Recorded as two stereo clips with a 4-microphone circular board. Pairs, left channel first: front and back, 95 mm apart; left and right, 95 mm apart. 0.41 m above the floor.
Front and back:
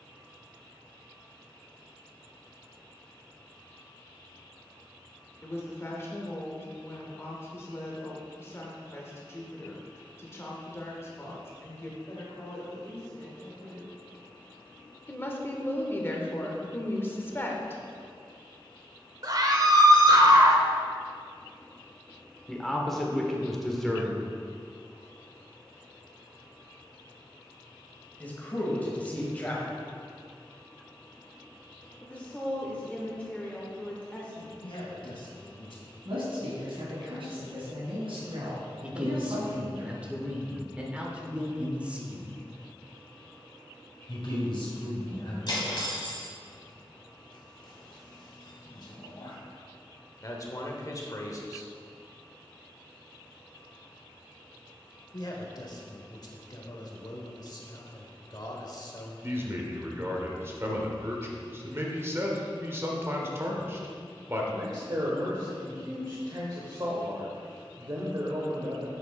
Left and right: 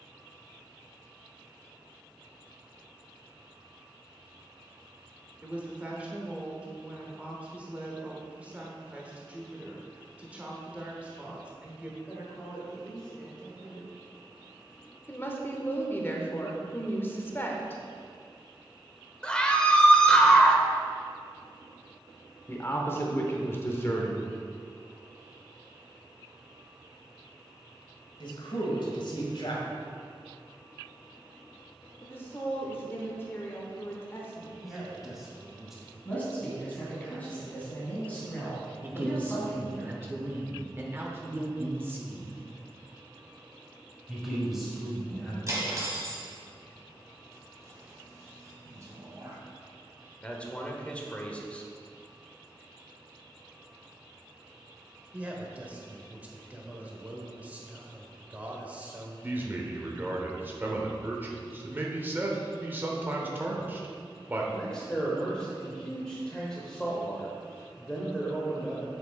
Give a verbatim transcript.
It was the fashionable when an ox was led over for sacrifice to Jupiter to chalk the dark spots and give Better call it police again, can't you? It must be Willoughby, therefore, whom you suspect. The opposite wicket was deserted. It is cruel to deceive a traveler. But the soul is immaterial through its essence. Yes. Most speakers have the consciousness that a name is spread in a something near to the wind and out will wind see. He gave scrutiny and that's one of his phrases. We have a destiny which the devil has woven the stuff of God has sewn. These may be regarded as feminine virtues. It may be said to be sometimes tarnished. But next they're immersed in huge tanks of salt water. Then they're opened up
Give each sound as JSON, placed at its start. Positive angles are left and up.
{"t": 5.4, "sound": "a woman speaking", "azimuth_deg": -30, "distance_m": 1.2}
{"t": 12.1, "sound": "a woman speaking", "azimuth_deg": 5, "distance_m": 1.9}
{"t": 15.1, "sound": "a woman speaking", "azimuth_deg": 45, "distance_m": 0.9}
{"t": 19.2, "sound": "a scream", "azimuth_deg": 165, "distance_m": 1.0}
{"t": 22.5, "sound": "a man speaking", "azimuth_deg": 85, "distance_m": 0.8}
{"t": 28.2, "sound": "a man speaking", "azimuth_deg": 70, "distance_m": 1.8}
{"t": 32.0, "sound": "a woman speaking", "azimuth_deg": 60, "distance_m": 1.1}
{"t": 34.6, "sound": "a man speaking", "azimuth_deg": -5, "distance_m": 2.0}
{"t": 36.0, "sound": "a man speaking", "azimuth_deg": 165, "distance_m": 2.5}
{"t": 38.8, "sound": "a man speaking", "azimuth_deg": -120, "distance_m": 1.0}
{"t": 44.1, "sound": "a man speaking", "azimuth_deg": -5, "distance_m": 2.5}
{"t": 45.5, "sound": "cutlery clinking", "azimuth_deg": -35, "distance_m": 1.5}
{"t": 50.2, "sound": "a man speaking", "azimuth_deg": 20, "distance_m": 1.0}
{"t": 55.1, "sound": "a man speaking", "azimuth_deg": -20, "distance_m": 1.2}
{"t": 59.2, "sound": "a man speaking", "azimuth_deg": -140, "distance_m": 1.1}
{"t": 64.5, "sound": "a man speaking", "azimuth_deg": 170, "distance_m": 1.1}